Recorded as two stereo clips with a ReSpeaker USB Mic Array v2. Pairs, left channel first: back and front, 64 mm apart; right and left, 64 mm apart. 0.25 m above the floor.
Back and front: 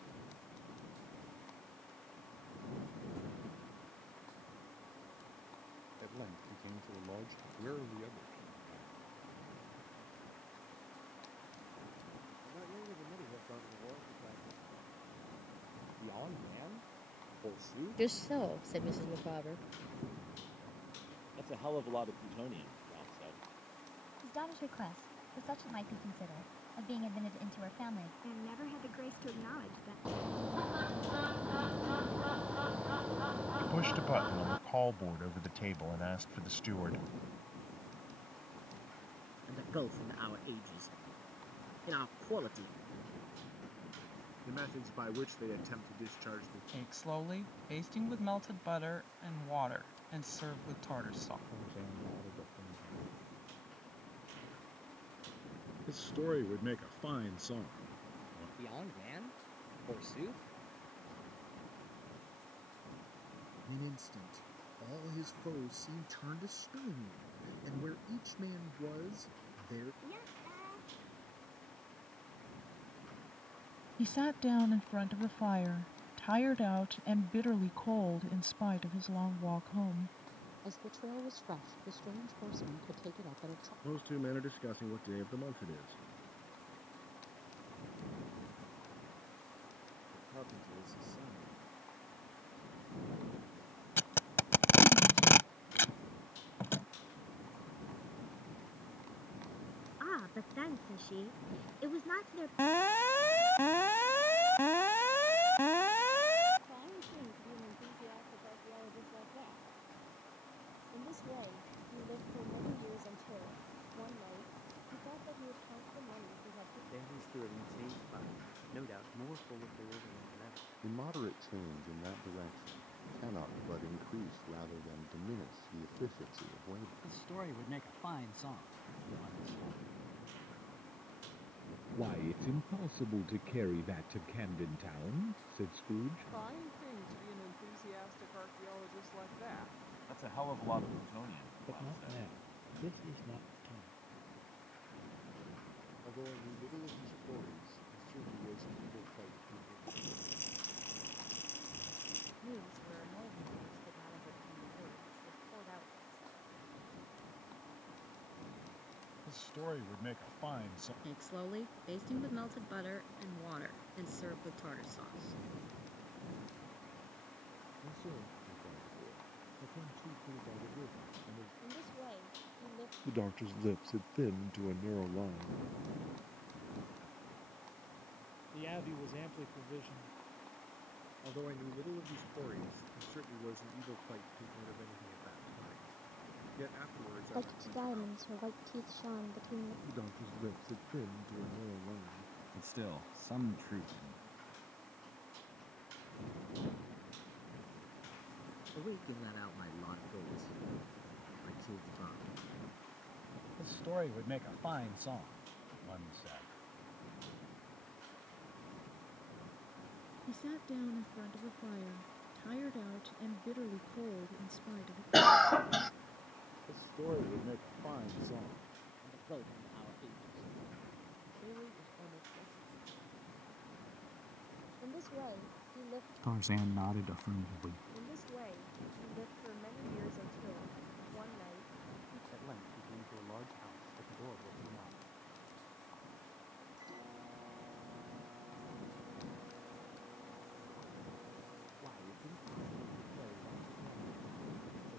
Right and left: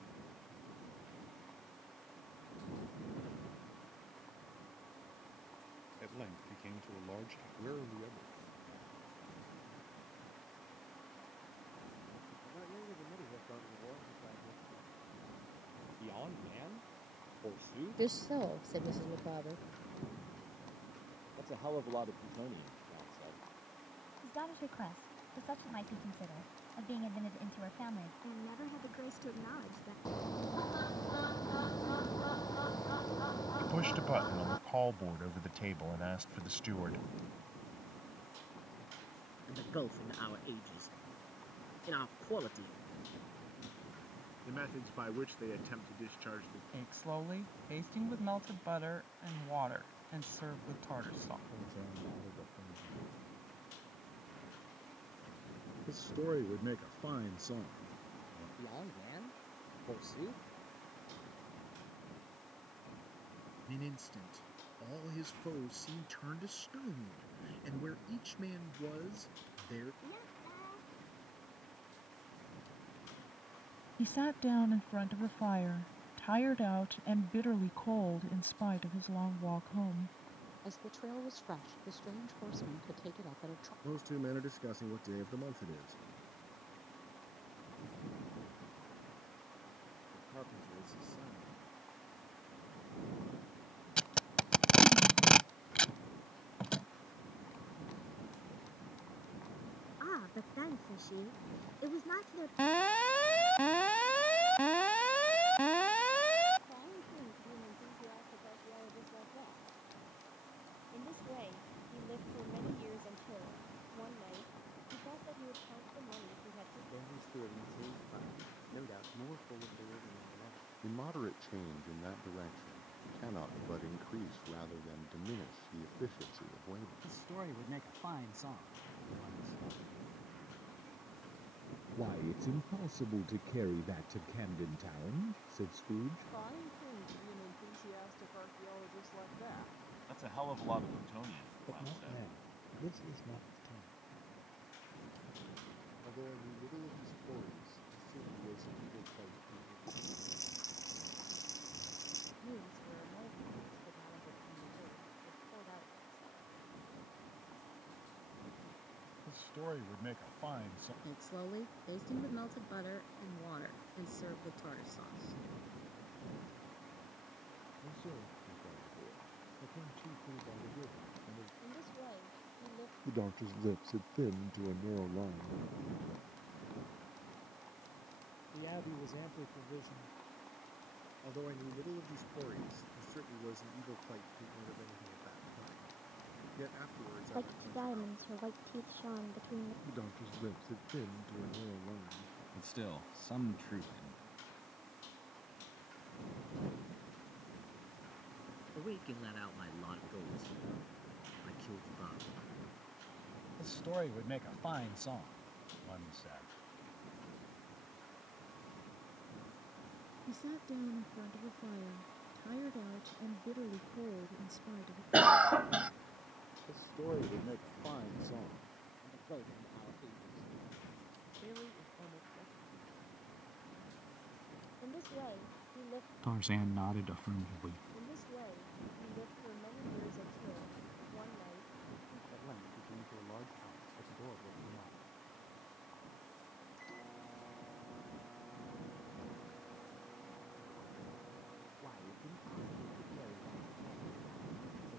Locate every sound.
6.0 s a man speaking: 5° left
7.6 s a man speaking: 75° left
12.4 s a man speaking: 40° right
16.0 s a man speaking: 35° left
18.0 s a woman speaking: 90° left
20.0 s footsteps: 5° left
21.4 s a man speaking: 75° left
24.2 s a woman speaking: 125° right
28.2 s a woman speaking: 115° right
30.1 s a bird: 70° right
33.6 s a man speaking: 140° left
39.5 s a man speaking: 45° right
44.5 s a man speaking: 30° left
46.7 s a woman speaking: 95° left
51.5 s a man speaking: 70° left
55.9 s a man speaking: 85° left
58.6 s a man speaking: 105° right
63.6 s a man speaking: straight ahead
70.0 s a woman speaking: 55° right
74.0 s a woman speaking: 125° right
80.6 s a woman speaking: straight ahead
83.8 s a man speaking: 120° left
90.1 s a man speaking: 10° left
94.0 s tape being pulled: 155° right
100.0 s a woman speaking: 110° right
102.6 s an alarm: 150° right
106.7 s a woman speaking: 60° right
110.9 s a woman speaking: 25° left
116.9 s a man speaking: 90° right
120.8 s a man speaking: 10° right
127.0 s a man speaking: 115° left
132.0 s a man speaking: 70° left
136.3 s a woman speaking: 100° right
140.1 s a man speaking: 165° left
141.7 s a man speaking: 60° right
146.0 s a man speaking: 105° left
149.9 s a running tap: 125° right
152.4 s a woman speaking: 90° right
159.3 s a man speaking: 110° left
161.0 s a woman speaking: 80° right
167.8 s a man speaking: 15° right
171.6 s a woman speaking: 95° right
173.1 s a man speaking: 85° left
178.5 s a man speaking: 110° right
181.2 s a man speaking: 55° left
187.3 s a woman speaking: 30° left
189.9 s a man speaking: 15° right
192.5 s a man speaking: 25° right
198.8 s a man speaking: 175° right
203.6 s a man speaking: 25° right
210.3 s a woman speaking: 105° left
215.1 s a cough: 95° left
216.7 s a man speaking: 45° right
219.0 s a man speaking: 85° right
221.4 s a woman speaking: 5° left
224.8 s a woman speaking: 35° right
226.2 s a man speaking: 20° left
227.9 s a woman speaking: 100° right
232.3 s a man speaking: 85° right
236.8 s a microwave: 10° right
241.8 s a man speaking: 25° right